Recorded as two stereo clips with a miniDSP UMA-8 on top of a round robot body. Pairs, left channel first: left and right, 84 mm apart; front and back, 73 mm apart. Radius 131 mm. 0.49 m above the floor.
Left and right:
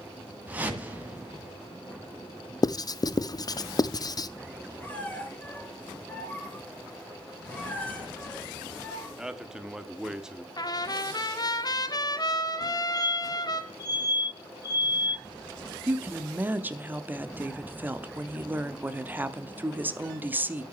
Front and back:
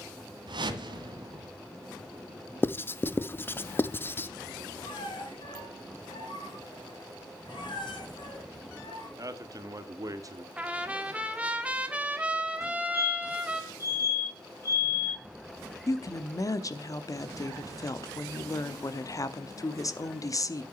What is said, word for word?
Atherton led the way to You can imagine how bad David felt when he learned what had happened through his own deceit.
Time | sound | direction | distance
0.5 | a whoosh | 165° right | 1.6 m
2.6 | writing | 55° left | 0.6 m
4.8 | a squeak | 15° left | 7.5 m
9.2 | a man speaking | 170° right | 1.5 m
10.6 | a trumpet | 110° left | 1.5 m
12.6 | a fire alarm | 50° left | 6.5 m
15.9 | a woman speaking | 25° right | 1.1 m